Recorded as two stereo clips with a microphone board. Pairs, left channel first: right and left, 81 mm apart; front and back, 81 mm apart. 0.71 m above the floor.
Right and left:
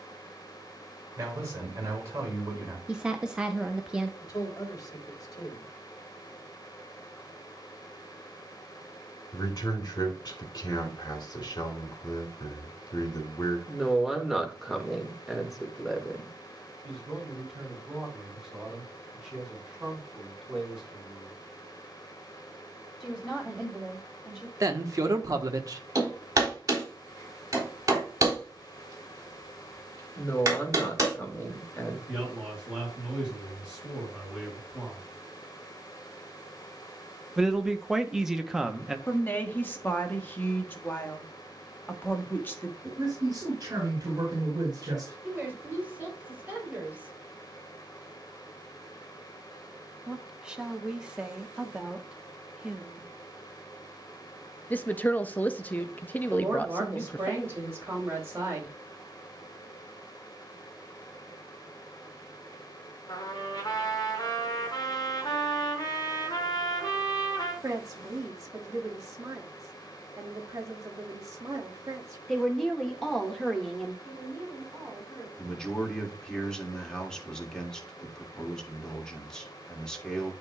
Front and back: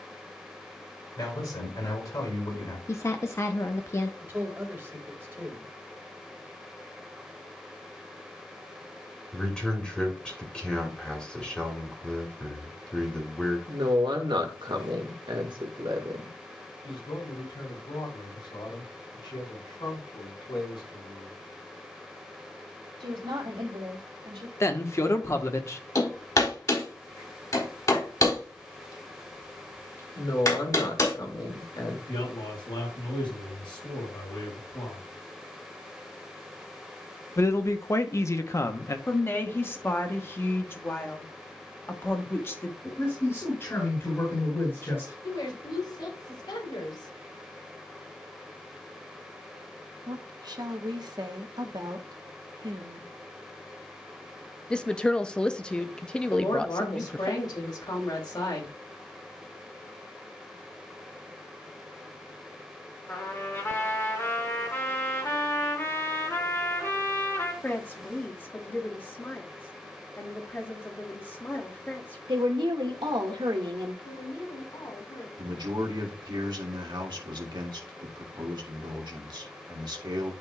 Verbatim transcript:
Now listen, and I will tell you what you have. He sat beside her on the piano. He told others secrets too. The return trip to the camp past the shelving cliff and through the weird... No, I'm not coming, answered Levin. He's going to return to Broadway this autumn, and she has a trunk full of plays for you. She is not an invalid, and she... Then Fyodor Pavlovich. No, I'm not coming, and... The outlaws laughed noisily and swore by way of applause. But it'll be quite easy to come, and... From there he spied a huge whale, upon which the... It must be so charming to work in the woods, just... He wears blue silk suspenders. What shall we say about him? This maternal solicitude continually Lord brought some new sprang to his comrade's side. France bleeds when Liberty smiles, and in the presence of Liberty's smile, France... They were nearly all hurrying, and... They were nearly all hurrying. The majority of peers in the House was against the proposed indulgence, and the scale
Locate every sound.
1.2 s a man speaking: 35° left, 5.5 m
2.9 s a woman speaking: 20° left, 0.6 m
4.2 s a man speaking: 120° right, 3 m
9.3 s a man speaking: 75° right, 2.5 m
13.7 s a woman speaking: straight behind, 1.8 m
16.8 s a man speaking: 10° left, 4 m
23.0 s a woman speaking: straight behind, 2.5 m
24.6 s a man speaking: 50° left, 1.1 m
25.9 s hammering: 45° left, 3.5 m
30.2 s a woman speaking: 25° right, 2 m
32.1 s a man speaking: 15° left, 6 m
37.4 s a man speaking: 10° left, 0.8 m
39.1 s a woman speaking: 40° right, 1.2 m
42.8 s a man speaking: 55° left, 3.5 m
45.2 s a woman speaking: 20° left, 3.5 m
50.1 s a woman speaking: 170° left, 1.1 m
54.7 s a woman speaking: 60° right, 0.5 m
56.3 s a woman speaking: 35° left, 4 m
63.1 s a trumpet: 60° right, 2 m
67.6 s a woman speaking: 60° left, 1.5 m
72.3 s a woman speaking: 175° right, 1.6 m
74.0 s a woman speaking: 30° left, 5 m
75.4 s a man speaking: 170° right, 1.9 m